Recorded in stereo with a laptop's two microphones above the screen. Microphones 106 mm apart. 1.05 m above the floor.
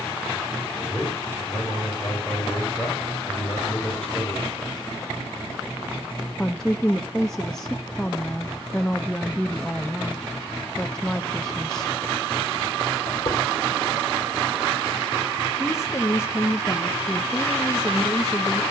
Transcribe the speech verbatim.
I'm taking the place of a sitcom now, then I'll be on duty all night. That's my Christmas. These things came about through fertilizing incident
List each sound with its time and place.
0.7 s a man speaking: 10° left (ahead or behind), 6 m
6.4 s a woman speaking: 10° left (ahead or behind), 0.7 m
13.3 s dishes clattering: 45° left (ahead or behind), 2.5 m
15.6 s a woman speaking: 25° left (ahead or behind), 1.1 m